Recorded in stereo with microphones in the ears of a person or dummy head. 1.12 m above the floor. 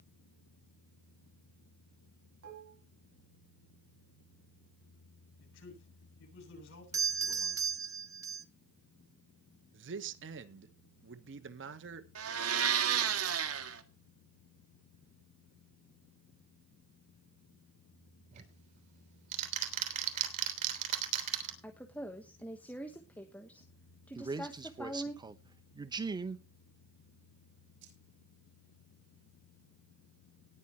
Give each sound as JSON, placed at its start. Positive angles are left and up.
{"t": 2.4, "sound": "dishes clattering", "side_deg": -75, "distance_m": 5.5}
{"t": 5.4, "sound": "a man speaking", "side_deg": 70, "distance_m": 8.5}
{"t": 6.9, "sound": "a doorbell", "side_deg": -20, "distance_m": 0.5}
{"t": 9.7, "sound": "a man speaking", "side_deg": -65, "distance_m": 1.1}
{"t": 12.2, "sound": "a blender", "side_deg": -85, "distance_m": 1.7}
{"t": 18.3, "sound": "ticking", "side_deg": -45, "distance_m": 3.5}
{"t": 21.6, "sound": "a woman speaking", "side_deg": 10, "distance_m": 1.2}
{"t": 24.1, "sound": "a man speaking", "side_deg": -20, "distance_m": 1.0}
{"t": 27.8, "sound": "keys jangling", "side_deg": -70, "distance_m": 5.0}